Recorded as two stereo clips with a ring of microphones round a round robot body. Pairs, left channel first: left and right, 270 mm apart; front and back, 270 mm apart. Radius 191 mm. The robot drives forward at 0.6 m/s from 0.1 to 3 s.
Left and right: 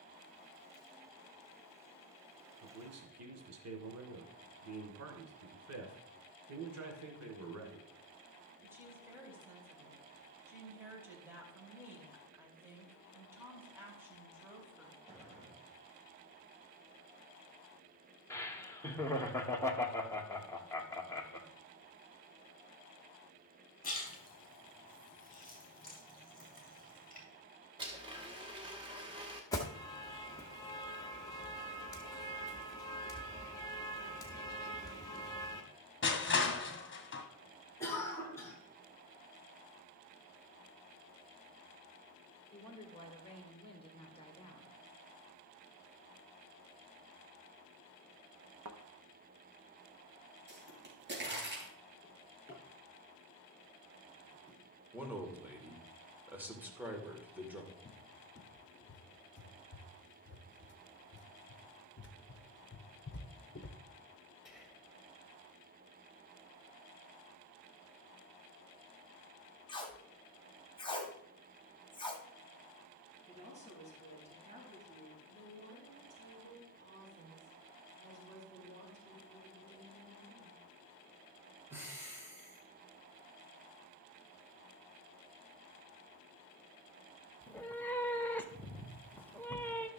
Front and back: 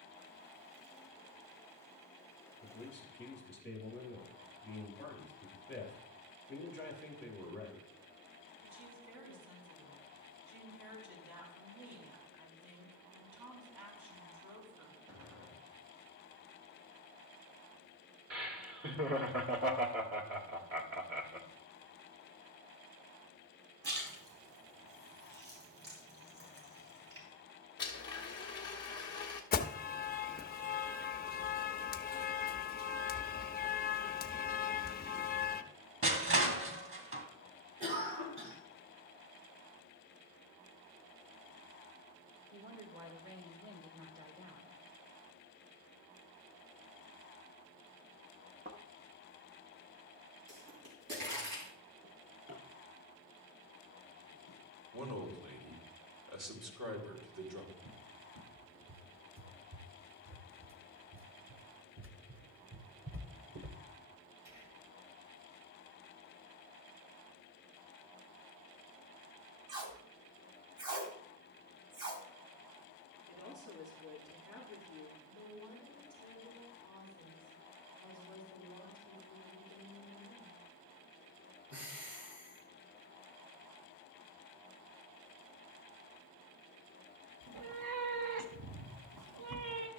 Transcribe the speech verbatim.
With links of keys to stable Ringo, being parties to the fifth, Ringo and I think they were ready. She was very sensitive. She inherited that from me, I think. Tom's action drove her. He wondered why the rain and wind did not die down. One old lady, a subscriber to the drum.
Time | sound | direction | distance
2.6 | a man speaking | 95° right | 2.5 m
8.6 | a woman speaking | 170° right | 3.5 m
15.1 | a gunshot | 155° right | 3.5 m
18.3 | laughter | 170° left | 1.7 m
23.8 | a splash | 150° left | 4 m
27.8 | a blender | 50° right | 1.0 m
29.5 | an alarm | 20° left | 0.7 m
36.0 | crushing | 140° left | 1.9 m
37.8 | a cough | 170° left | 5.5 m
42.5 | a woman speaking | 160° left | 2.5 m
48.6 | a thud | 115° right | 1.0 m
50.5 | a pop | 140° right | 3.5 m
52.0 | a drawer | 150° left | 5 m
54.9 | a man speaking | 175° right | 2.5 m
57.9 | a cupboard door | 140° left | 1.2 m
64.5 | whispering | straight behind | 3.5 m
69.7 | tape being pulled | 165° left | 2 m
73.3 | a woman speaking | 155° right | 6 m
75.3 | a woman speaking | 135° right | 5.5 m
81.7 | breathing | 170° right | 3.5 m
87.4 | a cat meowing | 175° left | 1.2 m